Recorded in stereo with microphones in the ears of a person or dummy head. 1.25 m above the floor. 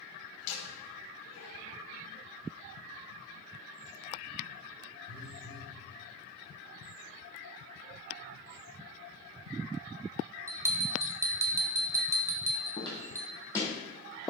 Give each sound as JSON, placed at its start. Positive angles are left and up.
{"t": 0.4, "sound": "laughter", "side_deg": 75, "distance_m": 1.3}
{"t": 5.1, "sound": "a phone buzzing", "side_deg": 60, "distance_m": 2.0}
{"t": 10.5, "sound": "a bell", "side_deg": -15, "distance_m": 0.8}
{"t": 12.8, "sound": "footsteps", "side_deg": 30, "distance_m": 3.0}